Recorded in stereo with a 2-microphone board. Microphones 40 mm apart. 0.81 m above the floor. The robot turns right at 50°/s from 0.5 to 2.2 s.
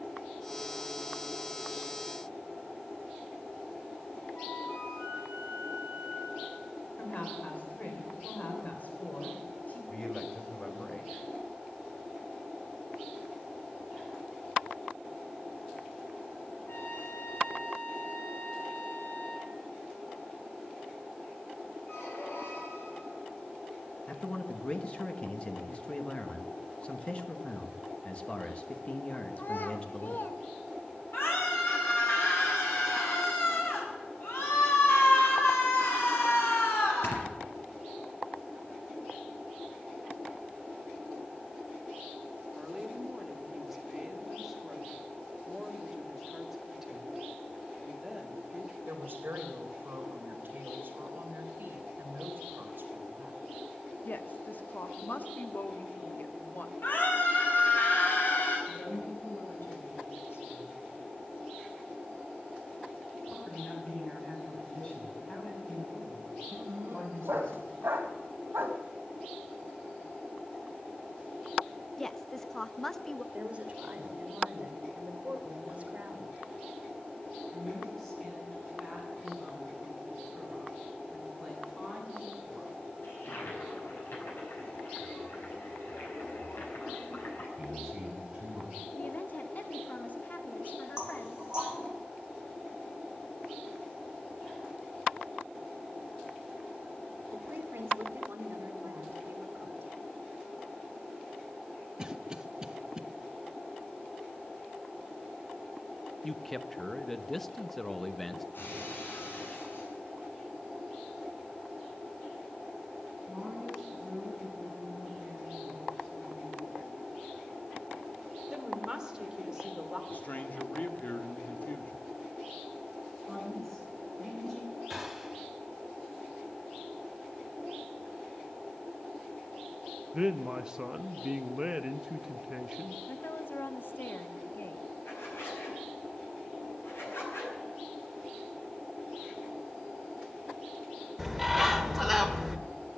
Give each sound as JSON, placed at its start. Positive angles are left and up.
{"t": 4.3, "sound": "a flute", "side_deg": 80, "distance_m": 9.5}
{"t": 7.0, "sound": "a woman speaking", "side_deg": 45, "distance_m": 4.0}
{"t": 9.9, "sound": "a man speaking", "side_deg": 25, "distance_m": 4.0}
{"t": 16.7, "sound": "a trumpet", "side_deg": 65, "distance_m": 3.0}
{"t": 21.9, "sound": "a squeak", "side_deg": 60, "distance_m": 7.5}
{"t": 24.1, "sound": "a man speaking", "side_deg": 30, "distance_m": 1.2}
{"t": 29.4, "sound": "a child speaking", "side_deg": 55, "distance_m": 1.7}
{"t": 31.1, "sound": "a scream", "side_deg": 75, "distance_m": 8.0}
{"t": 37.0, "sound": "snoring", "side_deg": 75, "distance_m": 4.5}
{"t": 42.6, "sound": "a woman speaking", "side_deg": -5, "distance_m": 2.0}
{"t": 48.9, "sound": "a woman speaking", "side_deg": -55, "distance_m": 3.5}
{"t": 54.0, "sound": "a woman speaking", "side_deg": 50, "distance_m": 1.2}
{"t": 56.8, "sound": "a scream", "side_deg": 60, "distance_m": 2.5}
{"t": 58.7, "sound": "a woman speaking", "side_deg": 85, "distance_m": 4.5}
{"t": 63.3, "sound": "a man speaking", "side_deg": 25, "distance_m": 6.0}
{"t": 66.5, "sound": "a dog barking", "side_deg": -80, "distance_m": 2.0}
{"t": 72.0, "sound": "a woman speaking", "side_deg": 10, "distance_m": 0.5}
{"t": 73.3, "sound": "a woman speaking", "side_deg": -35, "distance_m": 2.5}
{"t": 77.5, "sound": "a woman speaking", "side_deg": 5, "distance_m": 7.5}
{"t": 83.0, "sound": "a toilet flushing", "side_deg": 80, "distance_m": 6.5}
{"t": 87.6, "sound": "a man speaking", "side_deg": -20, "distance_m": 5.5}
{"t": 88.9, "sound": "a woman speaking", "side_deg": 50, "distance_m": 2.0}
{"t": 91.0, "sound": "knocking", "side_deg": -25, "distance_m": 3.5}
{"t": 97.3, "sound": "a woman speaking", "side_deg": -75, "distance_m": 2.5}
{"t": 102.0, "sound": "a cough", "side_deg": -20, "distance_m": 0.9}
{"t": 106.2, "sound": "a man speaking", "side_deg": 10, "distance_m": 0.7}
{"t": 108.5, "sound": "breaking glass", "side_deg": 60, "distance_m": 5.5}
{"t": 113.3, "sound": "a woman speaking", "side_deg": -5, "distance_m": 7.5}
{"t": 118.5, "sound": "a woman speaking", "side_deg": -20, "distance_m": 2.0}
{"t": 120.1, "sound": "a man speaking", "side_deg": 45, "distance_m": 1.5}
{"t": 123.3, "sound": "a woman speaking", "side_deg": 5, "distance_m": 10.0}
{"t": 124.9, "sound": "a gunshot", "side_deg": -5, "distance_m": 2.0}
{"t": 130.1, "sound": "a man speaking", "side_deg": -20, "distance_m": 0.6}
{"t": 133.1, "sound": "a woman speaking", "side_deg": 65, "distance_m": 1.0}
{"t": 135.1, "sound": "a zipper", "side_deg": 75, "distance_m": 9.0}
{"t": 141.2, "sound": "a bird", "side_deg": -5, "distance_m": 1.4}